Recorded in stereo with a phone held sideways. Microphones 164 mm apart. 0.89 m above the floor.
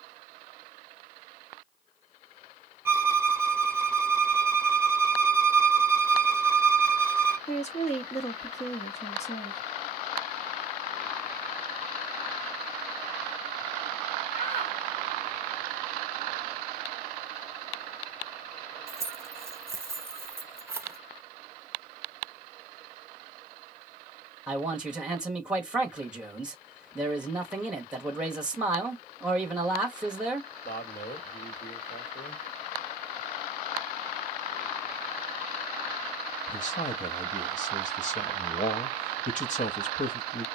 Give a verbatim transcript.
It's really a little peculiar to observe. I want you to answer me quite frankly, Jones. There is nothing in it that would raise a smile, or even a laugh, is there? Bob, no. Do you hear carefully? Beside that idea says the Saturn wall, which itself is perfectly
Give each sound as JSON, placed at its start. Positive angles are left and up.
{"t": 2.9, "sound": "a violin", "side_deg": -15, "distance_m": 0.8}
{"t": 7.5, "sound": "a woman speaking", "side_deg": 40, "distance_m": 1.2}
{"t": 14.3, "sound": "a shout", "side_deg": 5, "distance_m": 3.5}
{"t": 18.9, "sound": "keys jangling", "side_deg": -15, "distance_m": 0.7}
{"t": 24.5, "sound": "a man speaking", "side_deg": -5, "distance_m": 1.6}
{"t": 30.6, "sound": "a man speaking", "side_deg": 60, "distance_m": 1.7}
{"t": 36.5, "sound": "a man speaking", "side_deg": 50, "distance_m": 0.7}